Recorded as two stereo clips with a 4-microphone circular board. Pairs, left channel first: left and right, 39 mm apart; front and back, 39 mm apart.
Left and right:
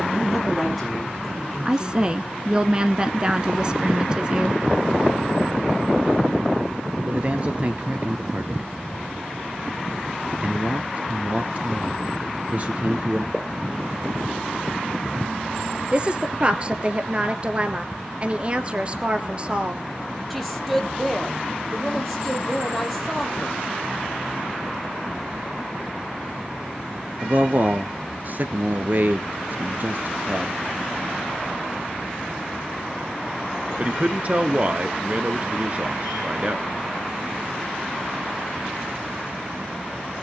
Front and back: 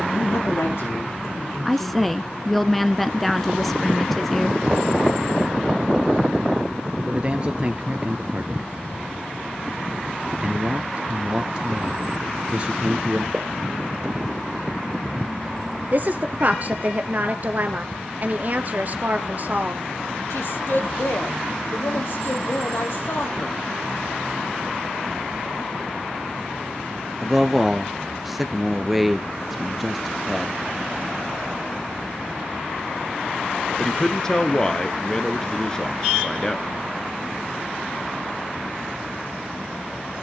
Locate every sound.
0.1 s a man speaking: 5° right, 7 m; by 2.2 s 10° left, 7.5 m
1.6 s a woman speaking: 80° right, 1.1 m
7.1 s a man speaking: 125° right, 2.0 m
13.3 s a pop: straight behind, 2.5 m
15.9 s a woman speaking: 145° right, 1.8 m
20.3 s a woman speaking: straight ahead, 4 m
27.2 s a man speaking: 95° right, 1.5 m
33.8 s a man speaking: 60° right, 1.4 m